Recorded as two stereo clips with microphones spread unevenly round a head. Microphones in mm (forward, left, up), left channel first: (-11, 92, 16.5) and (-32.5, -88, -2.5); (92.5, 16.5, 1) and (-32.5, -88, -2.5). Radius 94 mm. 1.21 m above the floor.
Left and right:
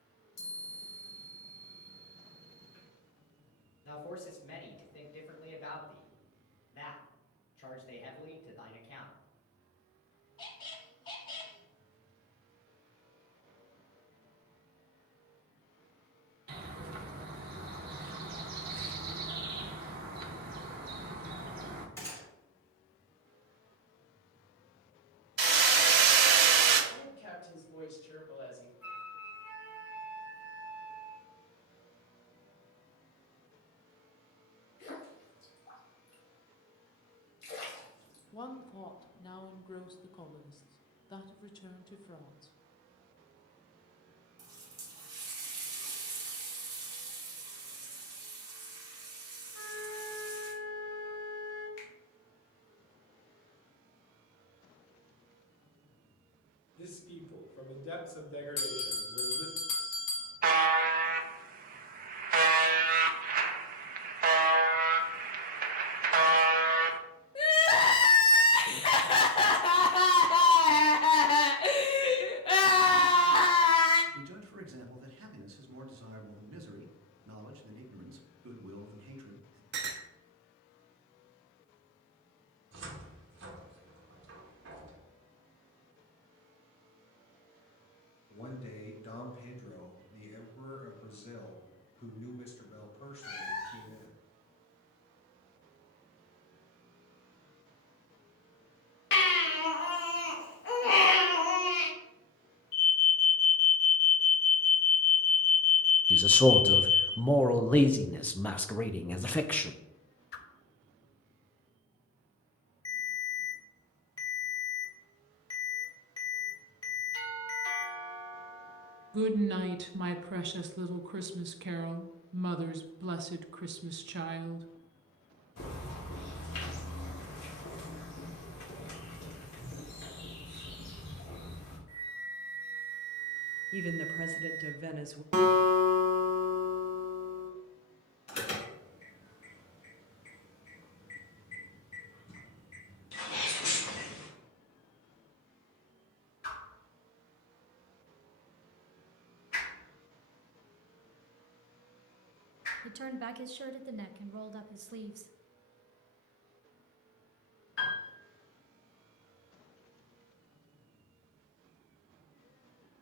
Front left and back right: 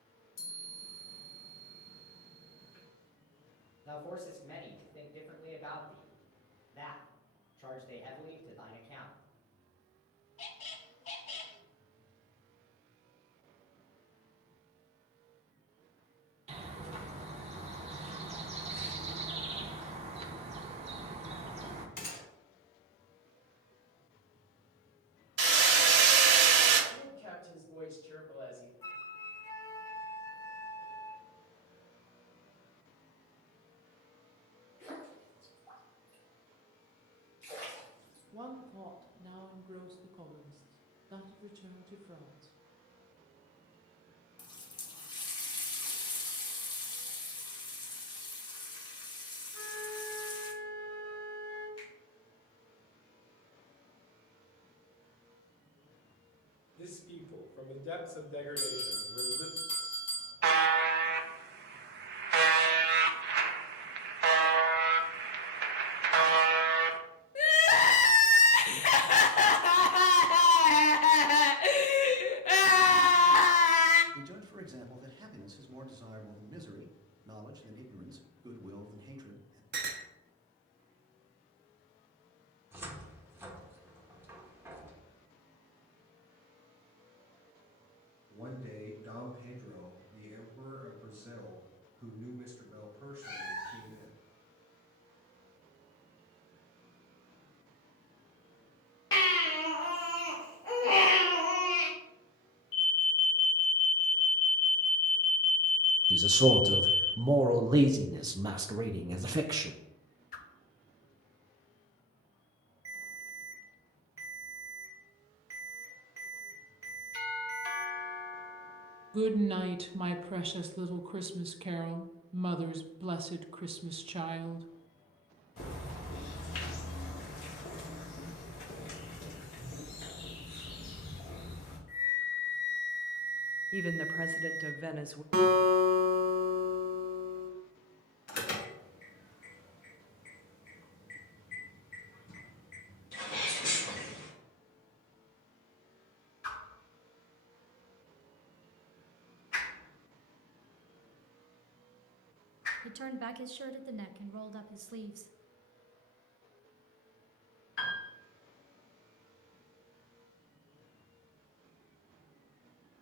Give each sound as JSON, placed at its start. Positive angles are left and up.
{"t": 0.4, "sound": "a chime", "azimuth_deg": 50, "distance_m": 2.5}
{"t": 3.8, "sound": "a man speaking", "azimuth_deg": 110, "distance_m": 3.0}
{"t": 10.4, "sound": "a squeak", "azimuth_deg": 40, "distance_m": 0.7}
{"t": 16.5, "sound": "a bird", "azimuth_deg": -110, "distance_m": 0.9}
{"t": 22.0, "sound": "a gunshot", "azimuth_deg": 5, "distance_m": 2.0}
{"t": 25.4, "sound": "hammering", "azimuth_deg": -135, "distance_m": 1.4}
{"t": 26.9, "sound": "a woman speaking", "azimuth_deg": 115, "distance_m": 2.5}
{"t": 28.8, "sound": "a flute", "azimuth_deg": -10, "distance_m": 0.6}
{"t": 34.8, "sound": "a splash", "azimuth_deg": 120, "distance_m": 2.5}
{"t": 38.3, "sound": "a woman speaking", "azimuth_deg": 150, "distance_m": 0.7}
{"t": 44.4, "sound": "a running tap", "azimuth_deg": -25, "distance_m": 1.1}
{"t": 49.5, "sound": "a flute", "azimuth_deg": 65, "distance_m": 3.0}
{"t": 51.8, "sound": "a finger snap", "azimuth_deg": 110, "distance_m": 2.0}
{"t": 56.8, "sound": "a man speaking", "azimuth_deg": 55, "distance_m": 1.8}
{"t": 58.6, "sound": "a bell", "azimuth_deg": 105, "distance_m": 1.1}
{"t": 60.4, "sound": "a buzzer", "azimuth_deg": -140, "distance_m": 0.7}
{"t": 67.3, "sound": "crying", "azimuth_deg": 25, "distance_m": 0.6}
{"t": 74.1, "sound": "a man speaking", "azimuth_deg": -75, "distance_m": 0.9}
{"t": 79.7, "sound": "a clink", "azimuth_deg": -125, "distance_m": 1.1}
{"t": 82.7, "sound": "a cupboard door", "azimuth_deg": -60, "distance_m": 1.1}
{"t": 88.3, "sound": "a man speaking", "azimuth_deg": 140, "distance_m": 1.6}
{"t": 93.2, "sound": "a cat meowing", "azimuth_deg": 75, "distance_m": 1.3}
{"t": 99.1, "sound": "a baby crying", "azimuth_deg": 115, "distance_m": 1.4}
{"t": 102.7, "sound": "an alarm", "azimuth_deg": 55, "distance_m": 1.0}
{"t": 106.1, "sound": "a man speaking", "azimuth_deg": 165, "distance_m": 0.5}
{"t": 110.3, "sound": "a whoosh", "azimuth_deg": 70, "distance_m": 0.6}
{"t": 112.8, "sound": "a ringtone", "azimuth_deg": 145, "distance_m": 1.3}
{"t": 117.1, "sound": "a doorbell", "azimuth_deg": 15, "distance_m": 2.0}
{"t": 119.1, "sound": "a woman speaking", "azimuth_deg": -90, "distance_m": 0.7}
{"t": 125.6, "sound": "a bird", "azimuth_deg": 60, "distance_m": 3.0}
{"t": 131.9, "sound": "a flute", "azimuth_deg": 30, "distance_m": 1.3}
{"t": 133.7, "sound": "a woman speaking", "azimuth_deg": -60, "distance_m": 0.5}
{"t": 135.3, "sound": "a guitar", "azimuth_deg": -135, "distance_m": 1.0}
{"t": 138.3, "sound": "an alarm", "azimuth_deg": 25, "distance_m": 1.6}
{"t": 143.1, "sound": "a sneeze", "azimuth_deg": 90, "distance_m": 3.0}
{"t": 146.4, "sound": "a whoosh", "azimuth_deg": 40, "distance_m": 2.0}
{"t": 152.8, "sound": "a woman speaking", "azimuth_deg": -130, "distance_m": 0.5}
{"t": 157.8, "sound": "a piano", "azimuth_deg": 45, "distance_m": 1.5}